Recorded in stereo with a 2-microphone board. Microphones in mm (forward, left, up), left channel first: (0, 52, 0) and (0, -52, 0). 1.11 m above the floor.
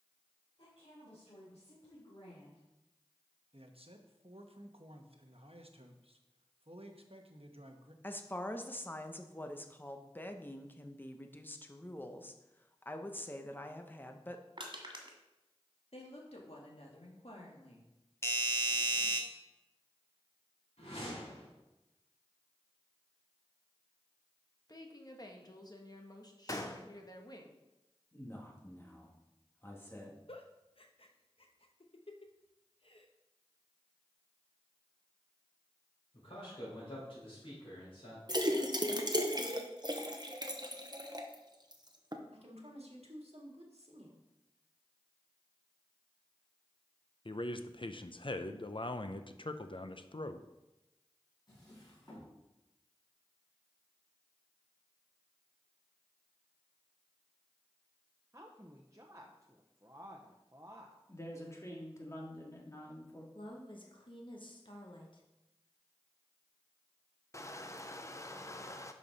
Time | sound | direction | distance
0.6 | a woman speaking | 70° left (ahead or behind) | 3.5 m
3.5 | a man speaking | 70° right (ahead or behind) | 1.0 m
8.0 | a woman speaking | 20° left (ahead or behind) | 0.7 m
14.6 | crushing | 50° right (ahead or behind) | 1.4 m
15.9 | a woman speaking | 80° left | 2 m
18.2 | a doorbell | 25° left (ahead or behind) | 1.0 m
20.8 | a whoosh | 80° left | 4 m
24.7 | a woman speaking | 40° left (ahead or behind) | 1.3 m
26.5 | a gunshot | 35° left (ahead or behind) | 0.8 m
28.1 | a man speaking | 25° left (ahead or behind) | 2.5 m
30.3 | a giggle | 65° left (ahead or behind) | 0.8 m
36.1 | a man speaking | 65° left (ahead or behind) | 4.5 m
38.3 | a splash | 45° right (ahead or behind) | 0.8 m
42.3 | a woman speaking | 85° right | 1.6 m
47.2 | a man speaking | 55° left (ahead or behind) | 0.6 m
51.5 | a drawer | 40° left (ahead or behind) | 4.5 m
58.3 | a woman speaking | 30° right (ahead or behind) | 0.7 m
61.1 | a woman speaking | 30° left (ahead or behind) | 1.8 m
63.4 | a woman speaking | 55° left (ahead or behind) | 1.3 m
67.3 | crushing | 30° left (ahead or behind) | 0.6 m